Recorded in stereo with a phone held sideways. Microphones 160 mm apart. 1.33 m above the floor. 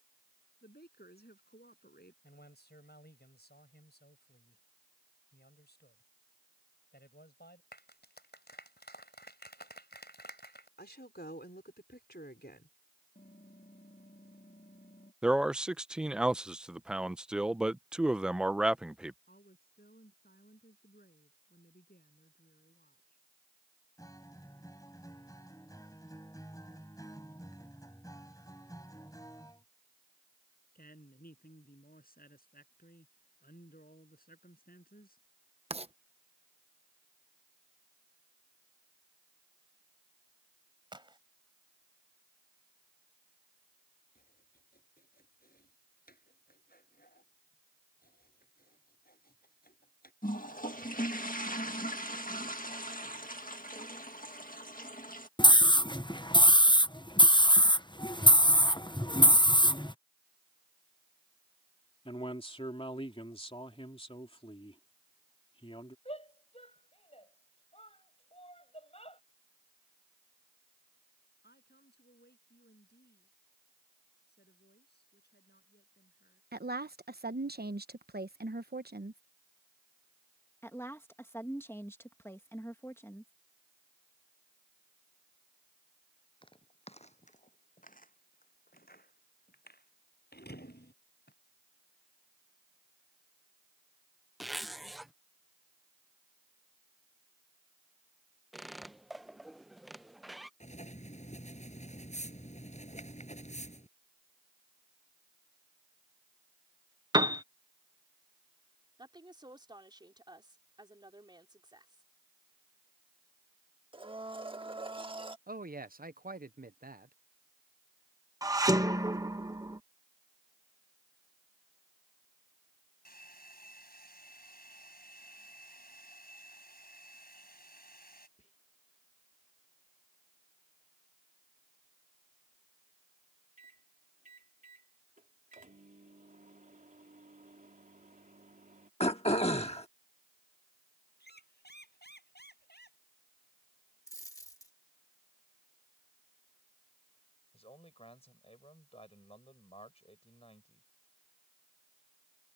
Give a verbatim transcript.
The bakers have cooperated. And when Sir Maleagans saw him so flee, he understood that it was by... I shall go and look at the picture again. There are sixteen ounces to the pound still, but two of them are wrapping paper. All was still and silent as the grave when they began their dreary watch. Can anything be more satisfactory under all the circumstances? And when Sir Maleagans saw him so flee, he under... Mister Peanut, turn toward the mouth! I come to awake you indeed, said a voice which had not yet been heard. At last a sudden change took place in her fortunes. At last a sudden change took place in her fortunes. Nothing is so astonishing to us as another man's success. Oh yes, I quite admit that. His only grandson Abram died in London, March eighteen ninety.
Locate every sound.
0.6 s a woman speaking: 70° left (ahead or behind)
2.2 s a man speaking: 85° left
7.7 s a clap: 85° left
10.8 s a woman speaking: 85° left
13.2 s typing on a keyboard: 65° left (ahead or behind)
15.2 s a man speaking: 5° right (ahead or behind)
19.3 s a woman speaking: 65° left (ahead or behind)
24.0 s a guitar: 20° left (ahead or behind)
30.8 s a woman speaking: 60° left (ahead or behind)
35.7 s writing: 40° right (ahead or behind)
40.9 s a crack: 30° right (ahead or behind)
44.1 s chopping: 65° left (ahead or behind)
50.2 s a toilet flushing: 55° left (ahead or behind)
55.4 s a scream: 30° left (ahead or behind)
62.0 s a man speaking: 35° left (ahead or behind)
66.0 s a shout: 40° left (ahead or behind)
71.4 s a woman speaking: 90° left
76.5 s a woman speaking: 75° right (ahead or behind)
80.6 s a woman speaking: 15° left (ahead or behind)
86.4 s footsteps: 30° left (ahead or behind); by 91.3 s 80° left
90.3 s a thud: 80° left
94.4 s a zipper: centre (ahead or behind)
98.5 s a squeak: centre (ahead or behind)
100.6 s writing: 45° left (ahead or behind)
107.1 s a piano: 25° right (ahead or behind)
109.0 s a woman speaking: 25° right (ahead or behind)
113.9 s a blender: 30° right (ahead or behind)
115.5 s a man speaking: 60° right (ahead or behind)
118.4 s dishes clattering: 20° right (ahead or behind)
123.0 s a hair dryer: 65° left (ahead or behind)
128.4 s whispering: 45° left (ahead or behind)
133.6 s a microwave: 55° right (ahead or behind)
139.0 s throat clearing: 40° left (ahead or behind)
141.2 s a squeak: 85° left
144.1 s a dropped coin: 20° left (ahead or behind)
147.5 s a man speaking: 40° left (ahead or behind)